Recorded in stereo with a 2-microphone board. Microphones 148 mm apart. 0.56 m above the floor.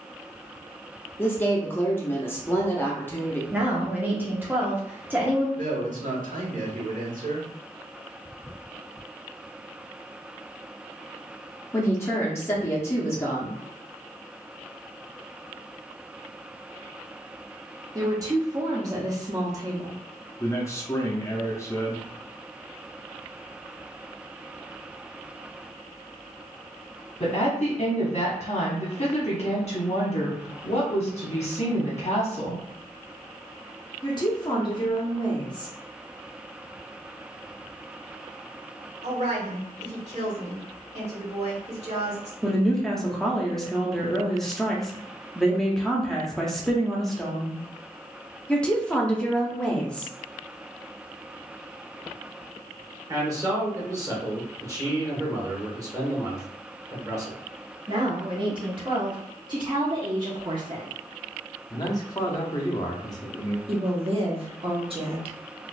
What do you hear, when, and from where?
1.2 s a woman speaking: 15° left (ahead or behind), 0.6 m
3.5 s a woman speaking: 15° right (ahead or behind), 0.9 m
5.6 s a man speaking: 65° right (ahead or behind), 1.5 m
11.7 s a woman speaking: 15° left (ahead or behind), 0.9 m
17.9 s a woman speaking: 25° right (ahead or behind), 0.7 m
20.4 s a man speaking: 20° left (ahead or behind), 0.6 m
27.2 s a woman speaking: 50° left (ahead or behind), 1.1 m
34.0 s a woman speaking: 30° left (ahead or behind), 0.9 m
39.0 s a woman speaking: 50° right (ahead or behind), 1.8 m
42.4 s a woman speaking: centre (ahead or behind), 0.8 m
48.5 s a woman speaking: 5° left (ahead or behind), 0.8 m
53.1 s a man speaking: 25° right (ahead or behind), 1.3 m
57.9 s a woman speaking: 35° right (ahead or behind), 1.1 m
59.5 s a woman speaking: 30° right (ahead or behind), 0.9 m
61.7 s a man speaking: 25° left (ahead or behind), 0.8 m
63.7 s a woman speaking: 40° right (ahead or behind), 1.1 m